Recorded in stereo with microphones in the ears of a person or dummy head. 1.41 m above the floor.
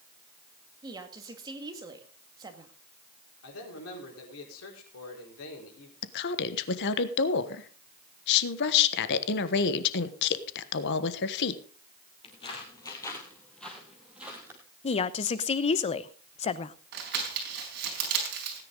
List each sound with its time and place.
0.8 s a woman speaking: 25° right (ahead or behind), 2.0 m
3.4 s a man speaking: 85° left, 4.5 m
6.0 s a woman speaking: 60° left (ahead or behind), 1.3 m
12.2 s footsteps: 35° left (ahead or behind), 2.5 m; by 14.6 s 10° right (ahead or behind), 3 m
14.8 s a woman speaking: 35° left (ahead or behind), 0.7 m
16.9 s crumpling: 55° right (ahead or behind), 4.5 m